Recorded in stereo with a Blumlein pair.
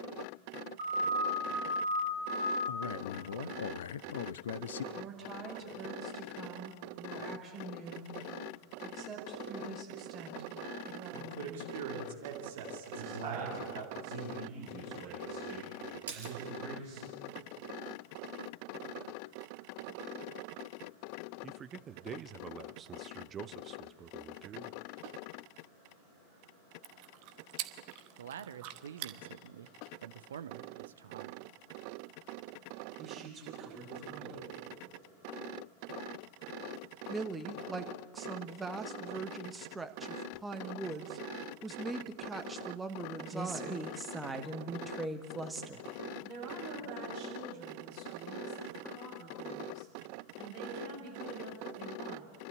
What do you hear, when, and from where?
0.8 s a siren: 65° right, 9 m; by 2.6 s 60° right, 9 m
2.7 s a man speaking: 65° left, 0.6 m
5.0 s a woman speaking: 30° right, 5.5 m
11.1 s a man speaking: 55° right, 2.5 m
12.9 s a man speaking: 60° right, 5.5 m
16.1 s a splash: 65° right, 4 m
21.4 s a man speaking: 25° right, 0.8 m
26.8 s chewing: 45° right, 0.9 m
28.2 s a man speaking: 65° right, 0.7 m
33.0 s a man speaking: 30° right, 7.5 m
37.1 s a woman speaking: 10° right, 1.2 m
43.3 s a woman speaking: 10° right, 1.6 m
46.2 s a woman speaking: 50° right, 7.5 m